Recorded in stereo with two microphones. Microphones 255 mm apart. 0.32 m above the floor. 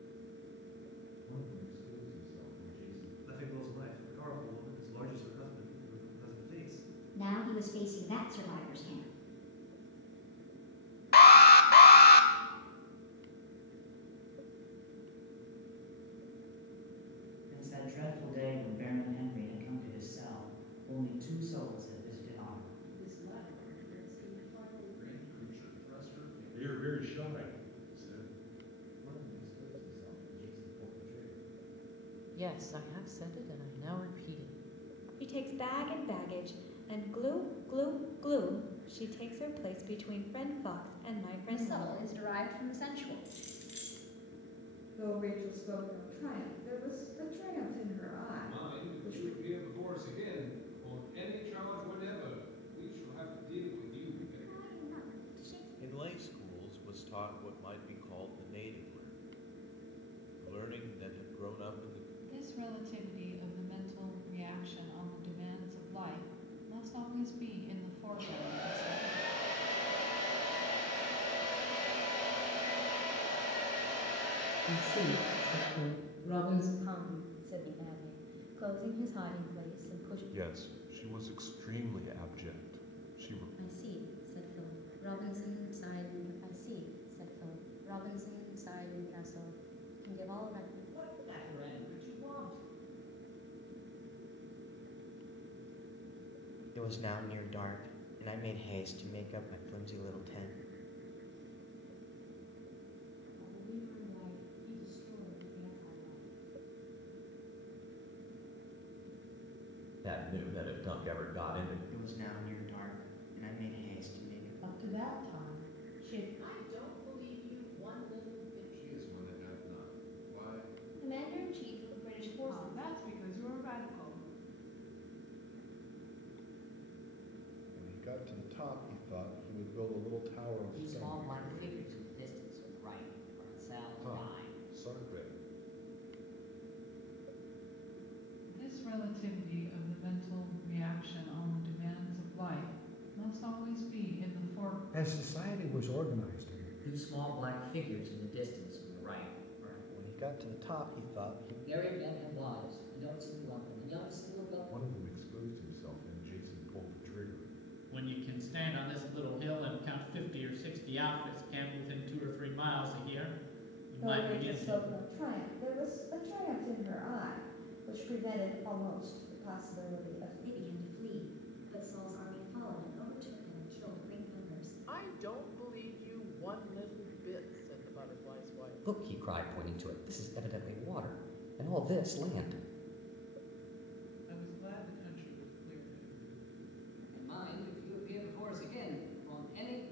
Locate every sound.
1.3 s a man speaking: 50° left (ahead or behind), 2.5 m
3.3 s a man speaking: 65° right (ahead or behind), 4 m
7.2 s a woman speaking: 25° left (ahead or behind), 2.5 m
11.1 s an alarm: 40° left (ahead or behind), 0.9 m
17.5 s a man speaking: 35° right (ahead or behind), 5.5 m
22.9 s a woman speaking: 45° right (ahead or behind), 7 m
25.0 s a man speaking: 50° right (ahead or behind), 4.5 m
26.5 s a man speaking: 75° right (ahead or behind), 4.5 m
29.0 s a man speaking: 40° right (ahead or behind), 4.5 m
32.4 s a woman speaking: 15° right (ahead or behind), 0.9 m
35.2 s a woman speaking: 20° left (ahead or behind), 1.2 m
41.5 s a woman speaking: 40° left (ahead or behind), 2.0 m
43.2 s keys jangling: 60° right (ahead or behind), 1.8 m
45.0 s a woman speaking: 5° left (ahead or behind), 4 m
48.3 s a man speaking: 50° right (ahead or behind), 6.5 m
54.5 s a woman speaking: 65° right (ahead or behind), 1.9 m
55.8 s a man speaking: 25° left (ahead or behind), 0.9 m
62.2 s a woman speaking: 25° right (ahead or behind), 1.8 m
68.1 s a hair dryer: 80° right, 6 m
74.7 s a woman speaking: 25° left (ahead or behind), 5 m
76.8 s a woman speaking: 15° right (ahead or behind), 1.8 m
80.3 s a man speaking: 15° right (ahead or behind), 0.9 m
83.6 s a woman speaking: 60° left (ahead or behind), 1.7 m
86.4 s a woman speaking: 10° right (ahead or behind), 1.8 m
90.9 s a man speaking: 20° right (ahead or behind), 4 m
96.8 s a man speaking: 25° left (ahead or behind), 0.9 m
103.4 s a woman speaking: 50° right (ahead or behind), 3 m
110.0 s a man speaking: 20° right (ahead or behind), 1.3 m
111.9 s a man speaking: 30° left (ahead or behind), 2.5 m
114.6 s a woman speaking: 30° right (ahead or behind), 1.9 m
116.4 s a woman speaking: 15° right (ahead or behind), 6 m
118.7 s a man speaking: 40° right (ahead or behind), 3 m
121.0 s a woman speaking: 25° left (ahead or behind), 1.7 m
122.5 s a woman speaking: 20° left (ahead or behind), 2.5 m
127.7 s a man speaking: 30° right (ahead or behind), 1.3 m
130.8 s a man speaking: 10° right (ahead or behind), 2.5 m
134.0 s a man speaking: 15° right (ahead or behind), 1.4 m
138.5 s a woman speaking: 25° left (ahead or behind), 1.9 m
144.9 s a man speaking: 10° left (ahead or behind), 1.3 m
146.8 s a man speaking: 60° left (ahead or behind), 3 m
149.9 s a man speaking: 20° right (ahead or behind), 0.9 m
151.7 s a man speaking: 75° right (ahead or behind), 6.5 m
154.7 s a man speaking: 10° left (ahead or behind), 1.4 m
157.9 s a man speaking: 55° right (ahead or behind), 2 m
164.0 s a woman speaking: 15° right (ahead or behind), 1.7 m
170.4 s a woman speaking: 70° right (ahead or behind), 3.5 m
174.9 s a woman speaking: 10° left (ahead or behind), 1.0 m
178.8 s a man speaking: 20° right (ahead or behind), 1.2 m
184.3 s a woman speaking: 45° left (ahead or behind), 1.7 m
187.1 s a man speaking: 30° left (ahead or behind), 3.5 m